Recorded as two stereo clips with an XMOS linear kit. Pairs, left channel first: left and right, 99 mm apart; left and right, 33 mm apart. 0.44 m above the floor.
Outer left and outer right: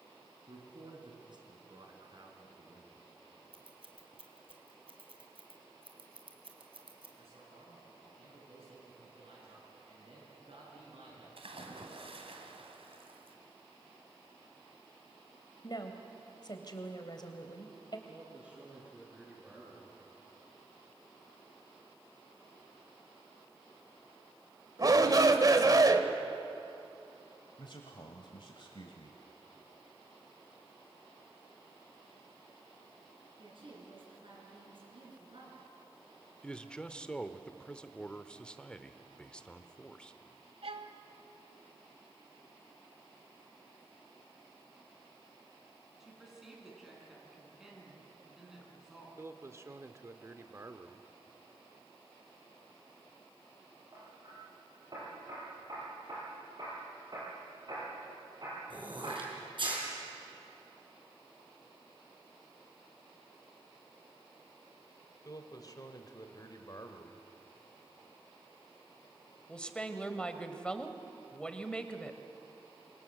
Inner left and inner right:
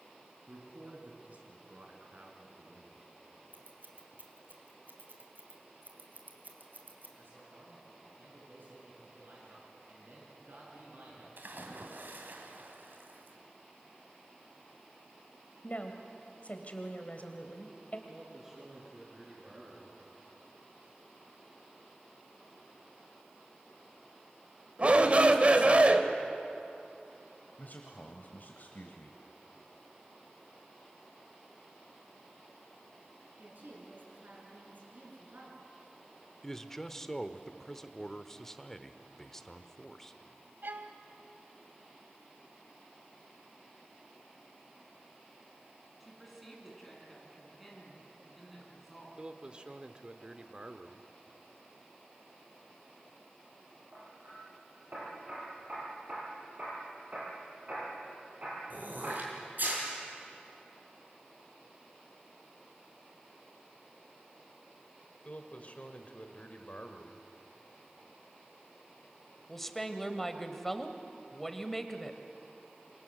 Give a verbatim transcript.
Reported that this has brought a crowd of police. No, said Julia resolutely. Mister Collins must excuse me. It is just so with the present order of society, based on force. She perceived that Jack had a companion, and that was all. Philip was shown into a dirty bar room. Philip was shown into a dirty bar room. Well, Spangler, my good fellow, what do you make of it?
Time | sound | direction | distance
0.5 | a man speaking | 50° right (ahead or behind) | 4 m
3.5 | scissors | 70° right (ahead or behind) | 3 m
7.2 | a man speaking | 75° right (ahead or behind) | 6 m
11.4 | a splash | 70° right (ahead or behind) | 2.5 m
15.6 | a woman speaking | 45° left (ahead or behind) | 2.5 m
18.1 | a man speaking | 10° right (ahead or behind) | 7.5 m
24.8 | a shout | 40° right (ahead or behind) | 1.8 m
27.6 | a man speaking | 55° left (ahead or behind) | 1.7 m
33.4 | a woman speaking | 60° right (ahead or behind) | 7 m
36.4 | a man speaking | 10° left (ahead or behind) | 1.0 m
40.6 | a violin | 70° right (ahead or behind) | 1.4 m
46.0 | a woman speaking | 5° right (ahead or behind) | 5.5 m
49.2 | a man speaking | 30° right (ahead or behind) | 1.1 m
53.9 | hammering | 45° right (ahead or behind) | 7 m
58.7 | throat clearing | 55° right (ahead or behind) | 5.5 m
65.2 | a man speaking | 40° left (ahead or behind) | 1.8 m
69.5 | a woman speaking | 10° left (ahead or behind) | 1.8 m